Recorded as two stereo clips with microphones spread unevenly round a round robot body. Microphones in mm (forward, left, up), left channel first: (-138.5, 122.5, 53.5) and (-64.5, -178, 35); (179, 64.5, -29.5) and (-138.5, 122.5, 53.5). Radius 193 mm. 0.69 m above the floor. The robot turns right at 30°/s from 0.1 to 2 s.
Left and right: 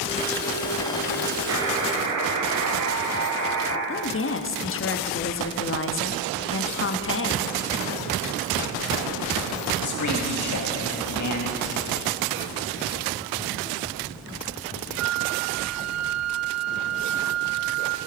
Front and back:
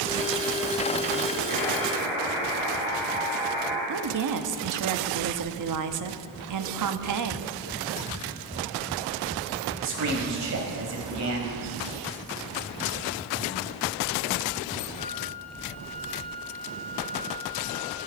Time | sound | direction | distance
1.5 | a buzzer | 120° right | 3.5 m
3.9 | a woman speaking | 145° left | 1.3 m
9.8 | a man speaking | 130° left | 4 m
15.0 | a flute | 120° right | 0.8 m